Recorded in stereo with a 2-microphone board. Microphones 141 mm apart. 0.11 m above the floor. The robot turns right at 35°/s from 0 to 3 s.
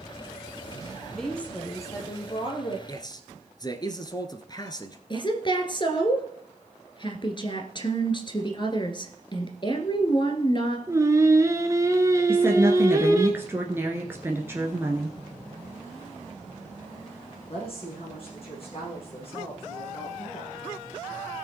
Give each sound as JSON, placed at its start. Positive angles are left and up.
{"t": 1.1, "sound": "a woman speaking", "azimuth_deg": 0, "distance_m": 2.5}
{"t": 2.9, "sound": "a man speaking", "side_deg": 30, "distance_m": 1.3}
{"t": 5.1, "sound": "a woman speaking", "side_deg": 35, "distance_m": 1.8}
{"t": 10.9, "sound": "singing", "side_deg": -25, "distance_m": 1.3}
{"t": 12.3, "sound": "a woman speaking", "side_deg": -15, "distance_m": 1.4}
{"t": 17.5, "sound": "a woman speaking", "side_deg": 45, "distance_m": 7.0}